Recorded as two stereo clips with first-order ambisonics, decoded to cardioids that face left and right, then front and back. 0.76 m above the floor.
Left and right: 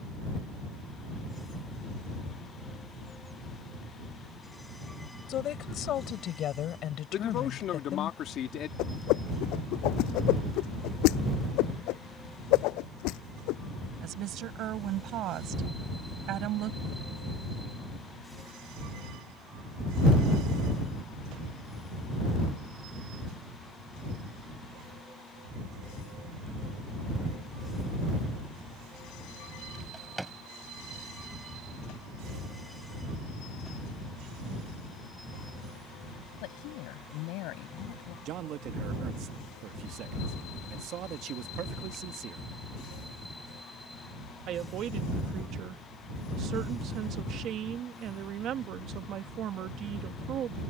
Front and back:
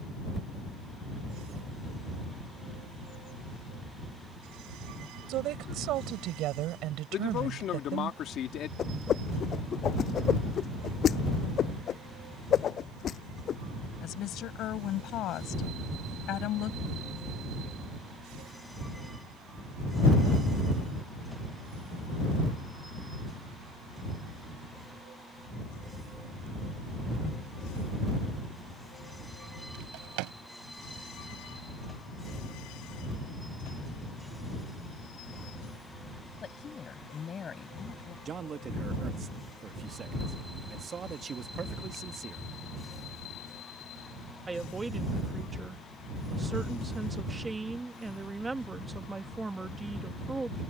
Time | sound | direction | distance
5.3 | a woman speaking | 140° left | ?
7.1 | a man speaking | 45° left | ?
8.8 | a whoosh | 60° left | ?
14.0 | a woman speaking | 45° right | ?
29.7 | a drawer | 175° right | ?
36.4 | a woman speaking | 65° left | ?
38.2 | a man speaking | 120° right | ?
44.5 | a woman speaking | 105° right | ?